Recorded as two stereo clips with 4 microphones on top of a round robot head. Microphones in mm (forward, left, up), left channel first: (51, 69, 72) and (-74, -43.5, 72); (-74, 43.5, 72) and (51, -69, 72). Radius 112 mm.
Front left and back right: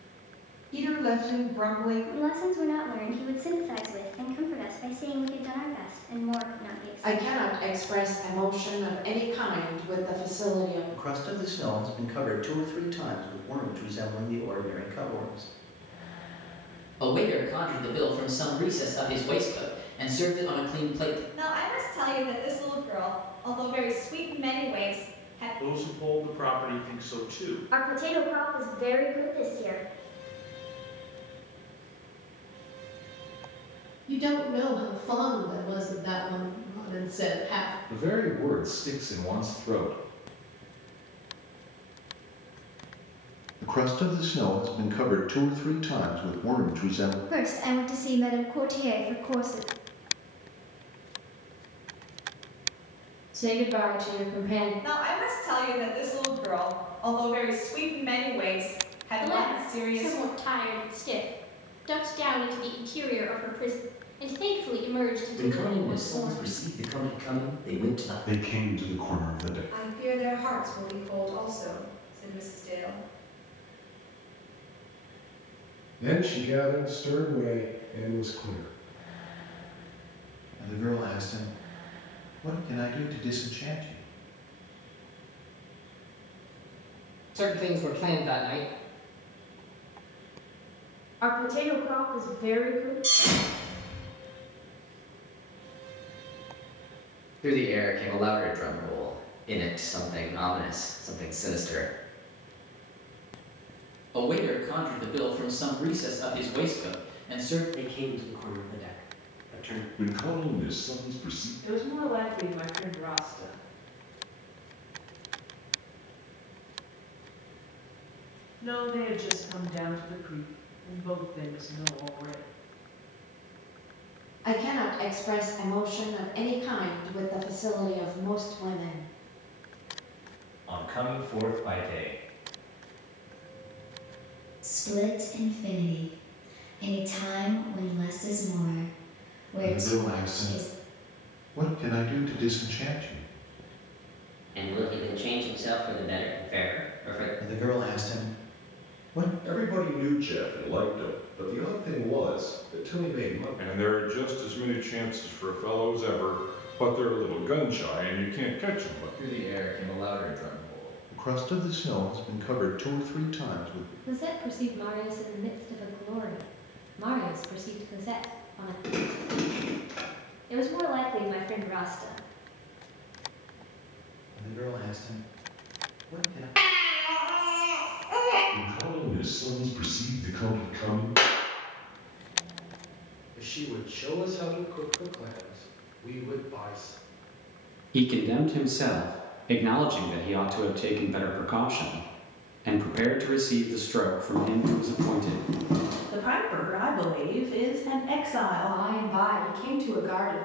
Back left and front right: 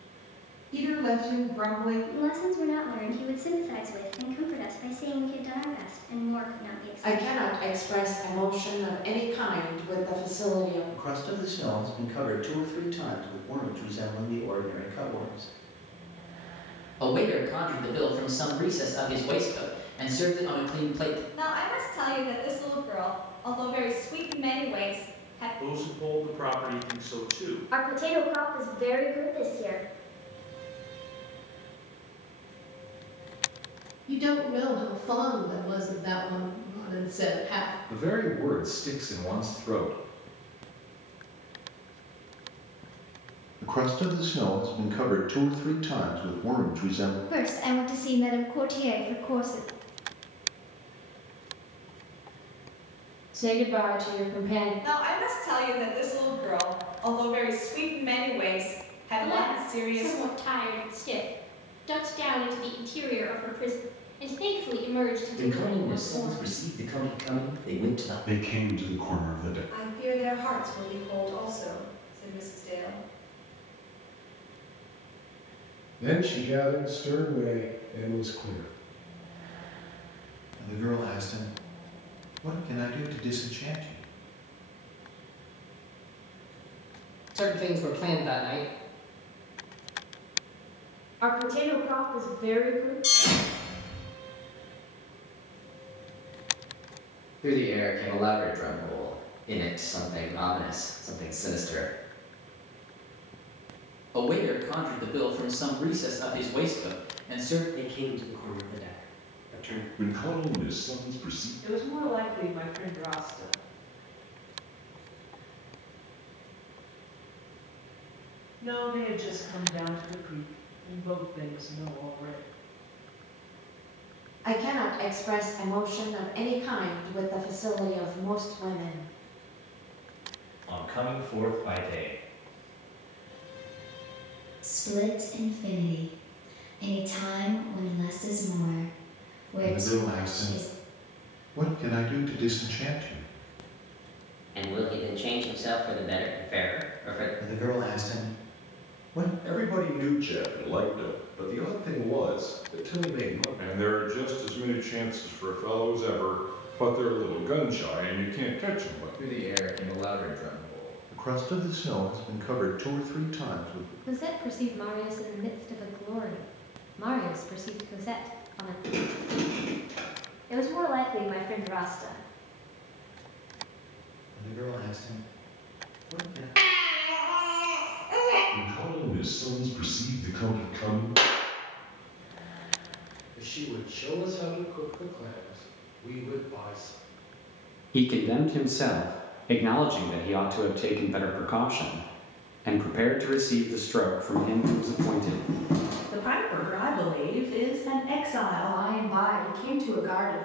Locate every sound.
0.7 s a woman speaking: 90° right, 1.2 m; by 2.0 s 125° right, 0.9 m
2.1 s a woman speaking: 140° left, 0.6 m
7.0 s a woman speaking: 170° left, 1.0 m
10.9 s a man speaking: 130° left, 1.0 m
17.0 s a man speaking: 65° left, 1.0 m
21.4 s a woman speaking: 170° right, 0.6 m
25.6 s a man speaking: 15° right, 0.9 m
27.7 s a woman speaking: 130° right, 1.1 m
34.1 s a woman speaking: 90° right, 1.0 m
37.9 s a man speaking: 130° right, 1.1 m
43.6 s a man speaking: 15° left, 0.6 m
47.3 s a woman speaking: 175° left, 0.5 m
53.3 s a woman speaking: 105° right, 1.7 m
54.8 s a woman speaking: 30° right, 1.0 m
59.2 s a woman speaking: 95° left, 0.7 m
65.4 s a man speaking: 50° right, 0.9 m
68.2 s a man speaking: 25° right, 1.2 m
69.7 s a woman speaking: 170° right, 1.2 m
76.0 s a man speaking: 100° right, 1.7 m
80.6 s a man speaking: 10° right, 1.1 m
87.3 s a man speaking: 125° right, 1.0 m
91.2 s a woman speaking: 20° right, 1.0 m
93.0 s a thud: straight behind, 0.8 m
97.4 s a man speaking: 120° left, 0.9 m
104.1 s a man speaking: 105° right, 0.9 m
107.7 s a man speaking: 65° right, 0.9 m
110.0 s a man speaking: 15° left, 0.8 m
111.6 s a woman speaking: 115° right, 1.1 m
118.6 s a woman speaking: 30° right, 1.3 m
124.4 s a woman speaking: 15° left, 1.0 m
130.7 s a man speaking: 80° right, 1.2 m
134.6 s a woman speaking: 90° right, 0.8 m
139.6 s a man speaking: 65° right, 0.9 m
144.6 s a man speaking: 135° right, 1.5 m
147.4 s a man speaking: 75° left, 0.7 m
149.4 s a man speaking: 115° right, 1.5 m
153.6 s a man speaking: 10° right, 0.6 m
159.2 s a man speaking: 155° left, 1.0 m
161.1 s a man speaking: 25° left, 0.5 m
164.1 s a woman speaking: 140° right, 0.5 m
168.8 s chewing: 55° right, 1.2 m
170.5 s a woman speaking: 110° right, 0.7 m
174.3 s a man speaking: 90° right, 1.5 m
176.6 s a baby crying: 55° right, 0.9 m
178.5 s a man speaking: 165° right, 1.3 m
181.2 s a clap: 25° right, 0.6 m
183.3 s a man speaking: 115° left, 1.0 m
187.9 s a man speaking: 145° right, 0.6 m
194.3 s knocking: 165° right, 0.7 m
196.1 s a woman speaking: 175° left, 0.7 m
198.7 s a woman speaking: 105° right, 1.2 m